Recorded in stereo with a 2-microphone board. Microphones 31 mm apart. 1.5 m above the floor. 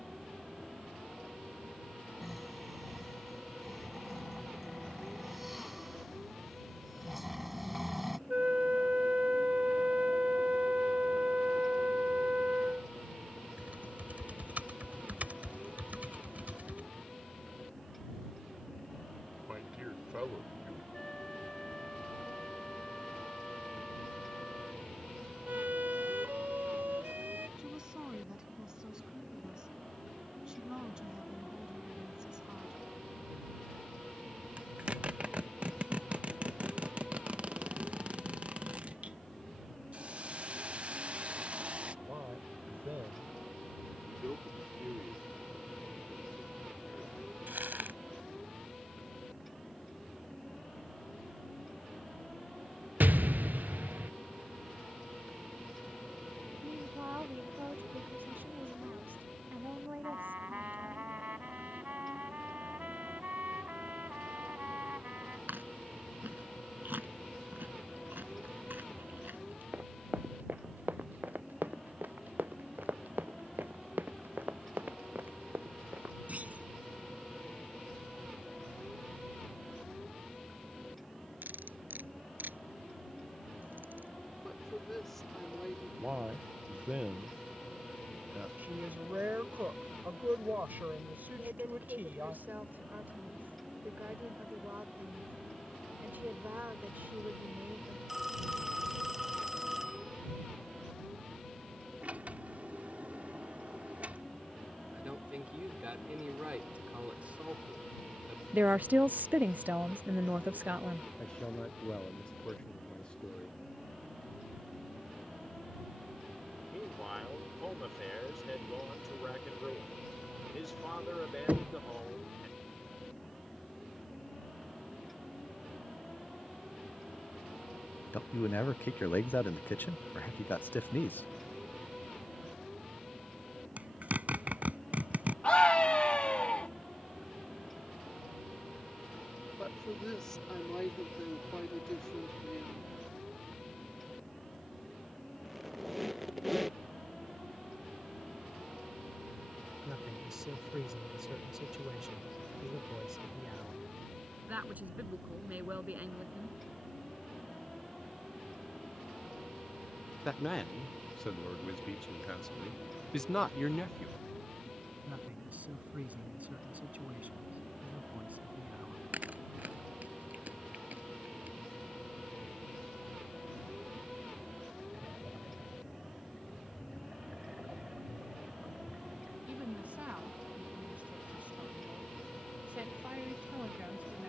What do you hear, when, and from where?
2.2 s snoring: 5° right (ahead or behind)
8.3 s a flute: 40° right (ahead or behind)
13.6 s typing on a keyboard: 50° right (ahead or behind)
19.5 s a man speaking: 30° right (ahead or behind)
20.9 s a flute: 20° left (ahead or behind)
25.5 s a violin: 75° right (ahead or behind)
27.6 s a woman speaking: 25° right (ahead or behind)
34.6 s a zipper: 45° right (ahead or behind)
39.9 s a hiss: 40° right (ahead or behind)
42.0 s a man speaking: 80° right
44.1 s a man speaking: 25° right (ahead or behind)
47.5 s crumpling: 75° right (ahead or behind)
53.0 s an explosion: 65° right (ahead or behind)
56.6 s a woman speaking: 90° right
60.0 s a trumpet: 55° right (ahead or behind)
65.5 s chewing: 80° right
69.7 s running footsteps: 65° right (ahead or behind); by 76.1 s 75° right (ahead or behind)
76.3 s a clunk: 45° right (ahead or behind)
81.4 s cutlery clinking: 75° right (ahead or behind)
84.4 s a woman speaking: 10° left (ahead or behind)
86.0 s a man speaking: 35° right (ahead or behind)
88.6 s a woman speaking: 65° right (ahead or behind)
91.4 s a woman speaking: 65° right (ahead or behind)
98.1 s a phone ringing: 10° right (ahead or behind)
102.0 s a sliding door: 50° right (ahead or behind)
104.9 s a man speaking: 45° right (ahead or behind)
108.5 s a woman speaking: 65° right (ahead or behind)
111.2 s a man speaking: 35° left (ahead or behind)
116.7 s a man speaking: centre (ahead or behind)
121.5 s knocking: 50° right (ahead or behind)
128.1 s a man speaking: 80° left
133.8 s a zipper: 50° right (ahead or behind)
135.4 s a scream: 40° left (ahead or behind)
139.6 s a woman speaking: 20° left (ahead or behind)
145.4 s a squeak: centre (ahead or behind)
149.8 s a man speaking: 15° right (ahead or behind)
154.5 s a woman speaking: 55° right (ahead or behind)
160.2 s a man speaking: 15° left (ahead or behind)
165.1 s a man speaking: 50° right (ahead or behind)
169.1 s chewing: 55° right (ahead or behind)
174.9 s breathing: 25° right (ahead or behind)
179.5 s a woman speaking: 50° right (ahead or behind)